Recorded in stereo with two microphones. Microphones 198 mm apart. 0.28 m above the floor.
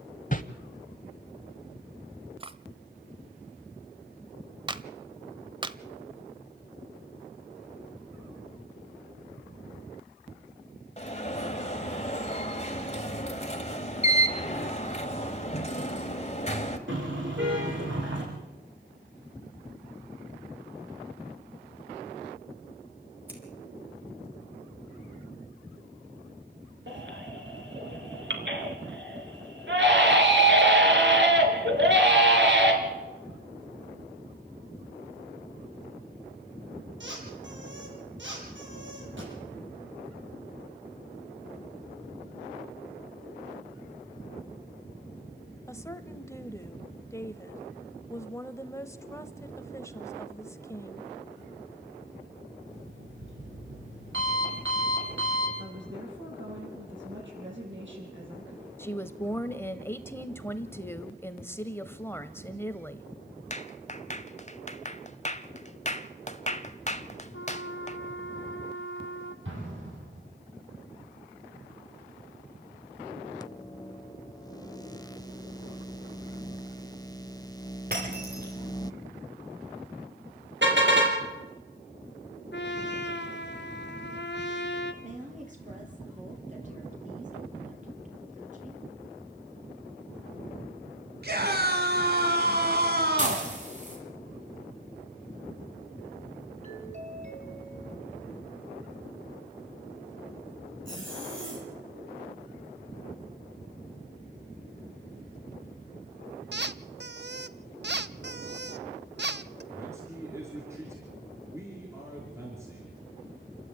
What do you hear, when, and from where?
0.3 s a whoosh: 40° left (ahead or behind), 1.1 m
2.4 s cutlery clinking: 30° right (ahead or behind), 0.7 m
4.7 s a clap: 25° right (ahead or behind), 0.7 m
11.0 s an alarm: 35° left (ahead or behind), 2 m
16.9 s a car horn: 75° right (ahead or behind), 7.5 m
23.3 s scissors: 10° right (ahead or behind), 4 m
26.9 s a baby crying: 65° right (ahead or behind), 3 m
37.0 s a squeak: 70° right (ahead or behind), 6 m
39.2 s a pop: 75° right (ahead or behind), 8 m
45.7 s a woman speaking: 15° left (ahead or behind), 1.0 m
52.7 s an alarm clock: 80° right, 5.5 m
55.6 s a woman speaking: 70° right (ahead or behind), 9.5 m
58.8 s a woman speaking: 10° left (ahead or behind), 1.0 m
63.5 s a clap: 35° left (ahead or behind), 0.9 m
67.3 s a trumpet: 85° left, 1.8 m
69.5 s an explosion: 75° right (ahead or behind), 7.5 m
73.4 s a microwave: 20° left (ahead or behind), 0.7 m
77.9 s breaking glass: 50° right (ahead or behind), 6 m
80.6 s a car horn: 65° right (ahead or behind), 4 m
82.5 s a trumpet: 65° left (ahead or behind), 1.7 m
85.0 s a woman speaking: 40° right (ahead or behind), 6 m
91.2 s a scream: 55° right (ahead or behind), 3 m
93.2 s dishes clattering: 40° right (ahead or behind), 6 m
96.6 s a doorbell: 35° right (ahead or behind), 2.5 m
100.8 s a zipper: 75° right (ahead or behind), 6.5 m
106.5 s a squeak: 60° right (ahead or behind), 0.6 m
109.7 s a man speaking: 15° right (ahead or behind), 5.5 m